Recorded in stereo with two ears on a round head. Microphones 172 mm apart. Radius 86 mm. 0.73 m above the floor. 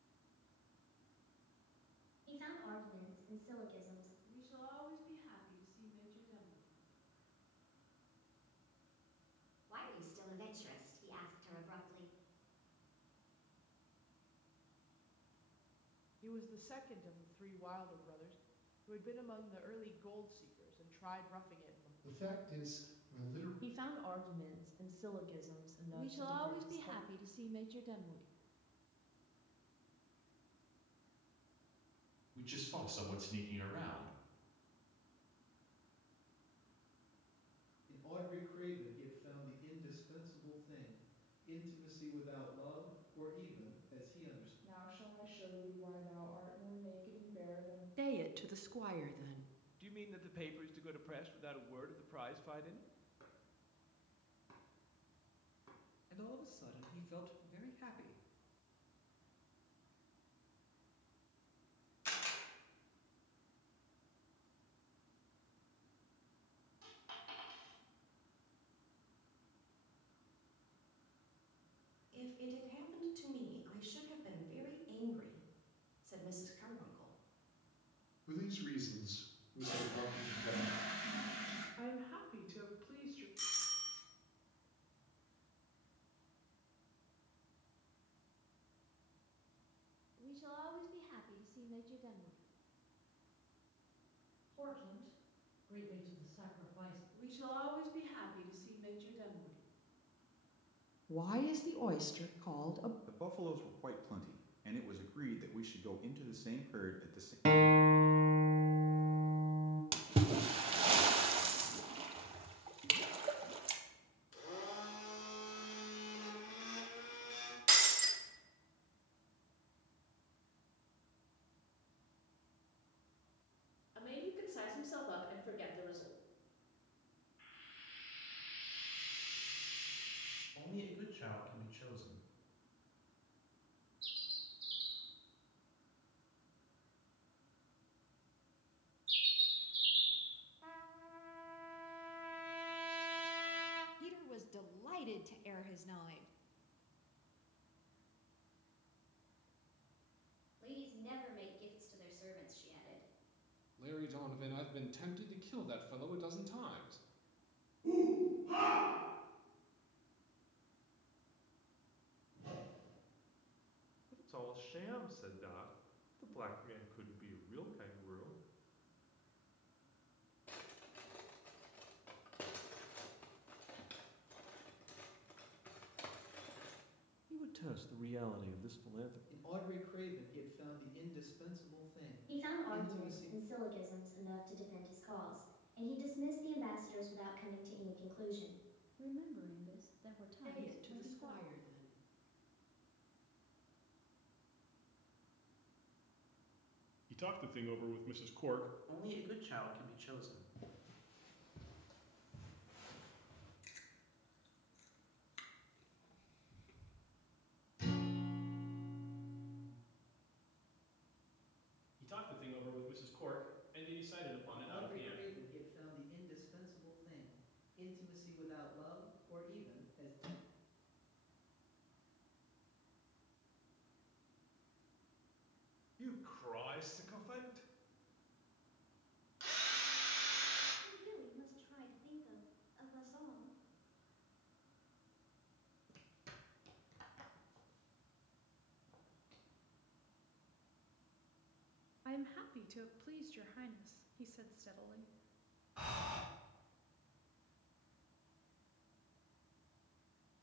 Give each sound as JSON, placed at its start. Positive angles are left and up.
{"t": 2.3, "sound": "a woman speaking", "side_deg": -55, "distance_m": 3.5}
{"t": 4.2, "sound": "a woman speaking", "side_deg": -50, "distance_m": 3.5}
{"t": 9.7, "sound": "a woman speaking", "side_deg": -15, "distance_m": 2.5}
{"t": 16.2, "sound": "a woman speaking", "side_deg": 10, "distance_m": 0.7}
{"t": 22.0, "sound": "a man speaking", "side_deg": -40, "distance_m": 3.0}
{"t": 23.6, "sound": "a woman speaking", "side_deg": -20, "distance_m": 0.9}
{"t": 25.9, "sound": "a woman speaking", "side_deg": -25, "distance_m": 0.6}
{"t": 32.4, "sound": "a man speaking", "side_deg": -35, "distance_m": 1.8}
{"t": 37.9, "sound": "a man speaking", "side_deg": 30, "distance_m": 1.7}
{"t": 44.6, "sound": "a woman speaking", "side_deg": -10, "distance_m": 1.2}
{"t": 48.0, "sound": "a woman speaking", "side_deg": -50, "distance_m": 0.6}
{"t": 49.8, "sound": "a man speaking", "side_deg": -5, "distance_m": 0.6}
{"t": 53.2, "sound": "chopping", "side_deg": -20, "distance_m": 2.0}
{"t": 56.1, "sound": "a man speaking", "side_deg": 50, "distance_m": 1.0}
{"t": 62.0, "sound": "a camera shutter", "side_deg": 15, "distance_m": 1.8}
{"t": 66.8, "sound": "a dropped coin", "side_deg": -50, "distance_m": 3.0}
{"t": 72.1, "sound": "a woman speaking", "side_deg": -45, "distance_m": 3.0}
{"t": 78.3, "sound": "a man speaking", "side_deg": 50, "distance_m": 1.5}
{"t": 79.6, "sound": "a toilet flushing", "side_deg": -55, "distance_m": 3.0}
{"t": 81.8, "sound": "a woman speaking", "side_deg": -5, "distance_m": 3.0}
{"t": 83.4, "sound": "a doorbell", "side_deg": 0, "distance_m": 1.7}
{"t": 90.2, "sound": "a woman speaking", "side_deg": -20, "distance_m": 0.6}
{"t": 94.5, "sound": "a man speaking", "side_deg": -30, "distance_m": 3.0}
{"t": 97.1, "sound": "a woman speaking", "side_deg": -65, "distance_m": 1.9}
{"t": 101.1, "sound": "a woman speaking", "side_deg": 20, "distance_m": 0.7}
{"t": 103.1, "sound": "a man speaking", "side_deg": -20, "distance_m": 0.6}
{"t": 107.5, "sound": "a guitar", "side_deg": -40, "distance_m": 0.7}
{"t": 109.9, "sound": "a splash", "side_deg": -30, "distance_m": 0.6}
{"t": 114.3, "sound": "a blender", "side_deg": 40, "distance_m": 1.4}
{"t": 117.7, "sound": "breaking glass", "side_deg": -50, "distance_m": 1.5}
{"t": 124.0, "sound": "a woman speaking", "side_deg": 35, "distance_m": 1.7}
{"t": 127.4, "sound": "frying", "side_deg": 10, "distance_m": 2.0}
{"t": 130.6, "sound": "a man speaking", "side_deg": 55, "distance_m": 2.0}
{"t": 134.0, "sound": "a bird", "side_deg": -30, "distance_m": 1.3}
{"t": 139.1, "sound": "a bird", "side_deg": -40, "distance_m": 3.5}
{"t": 140.6, "sound": "a trumpet", "side_deg": -10, "distance_m": 0.7}
{"t": 144.0, "sound": "a woman speaking", "side_deg": 35, "distance_m": 0.5}
{"t": 150.6, "sound": "a woman speaking", "side_deg": -10, "distance_m": 3.5}
{"t": 153.8, "sound": "a man speaking", "side_deg": -25, "distance_m": 0.9}
{"t": 157.8, "sound": "a shout", "side_deg": -55, "distance_m": 3.0}
{"t": 162.3, "sound": "a whoosh", "side_deg": -70, "distance_m": 2.5}
{"t": 164.1, "sound": "a man speaking", "side_deg": 5, "distance_m": 1.0}
{"t": 170.5, "sound": "a drawer", "side_deg": 10, "distance_m": 0.8}
{"t": 177.3, "sound": "a man speaking", "side_deg": -30, "distance_m": 0.6}
{"t": 179.3, "sound": "a man speaking", "side_deg": 25, "distance_m": 1.1}
{"t": 182.3, "sound": "a woman speaking", "side_deg": -50, "distance_m": 3.5}
{"t": 189.0, "sound": "a woman speaking", "side_deg": -25, "distance_m": 0.9}
{"t": 190.4, "sound": "a woman speaking", "side_deg": -45, "distance_m": 1.4}
{"t": 197.1, "sound": "a man speaking", "side_deg": -40, "distance_m": 0.6}
{"t": 198.9, "sound": "a man speaking", "side_deg": -70, "distance_m": 1.5}
{"t": 200.6, "sound": "footsteps", "side_deg": 40, "distance_m": 1.0}
{"t": 203.6, "sound": "chewing", "side_deg": 35, "distance_m": 0.8}
{"t": 207.8, "sound": "a guitar", "side_deg": 50, "distance_m": 1.9}
{"t": 212.0, "sound": "a man speaking", "side_deg": -15, "distance_m": 3.5}
{"t": 214.5, "sound": "a man speaking", "side_deg": -15, "distance_m": 3.5}
{"t": 220.2, "sound": "a microwave", "side_deg": -20, "distance_m": 1.1}
{"t": 226.0, "sound": "a man speaking", "side_deg": 5, "distance_m": 1.4}
{"t": 229.4, "sound": "a drill", "side_deg": -60, "distance_m": 2.5}
{"t": 230.8, "sound": "a woman speaking", "side_deg": -70, "distance_m": 2.0}
{"t": 235.9, "sound": "footsteps", "side_deg": -60, "distance_m": 1.6}
{"t": 242.1, "sound": "a woman speaking", "side_deg": -50, "distance_m": 0.7}
{"t": 245.8, "sound": "breathing", "side_deg": -5, "distance_m": 1.9}